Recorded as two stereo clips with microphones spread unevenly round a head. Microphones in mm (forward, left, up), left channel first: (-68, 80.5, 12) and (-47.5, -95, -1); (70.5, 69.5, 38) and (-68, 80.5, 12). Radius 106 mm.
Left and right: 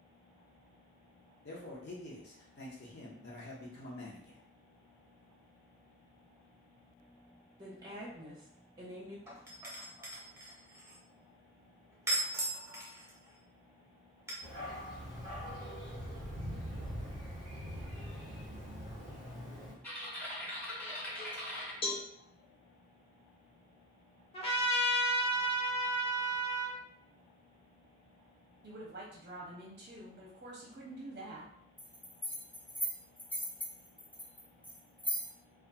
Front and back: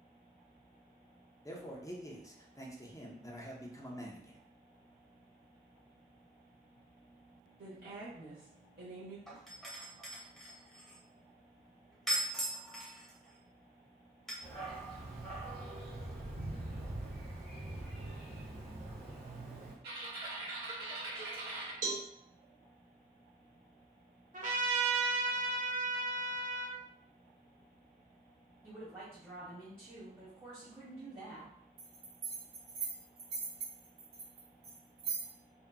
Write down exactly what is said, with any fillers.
Therefore, it is thanks to him that I have become a man again. Then Agnes and Amy. He would have liked to draw them in too, but of course he couldn't do that.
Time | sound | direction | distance
1.4 | a man speaking | 70° left | 0.7 m
7.6 | a woman speaking | 150° right | 0.8 m
9.3 | a doorbell | 115° right | 0.7 m
14.4 | a dog barking | 65° right | 1.1 m
19.8 | typing on a keyboard | 175° left | 1.5 m
21.8 | a cowbell | 150° left | 0.6 m
24.3 | a trumpet | 155° left | 0.8 m
28.6 | a woman speaking | 115° right | 0.6 m
31.8 | a bell | straight behind | 0.8 m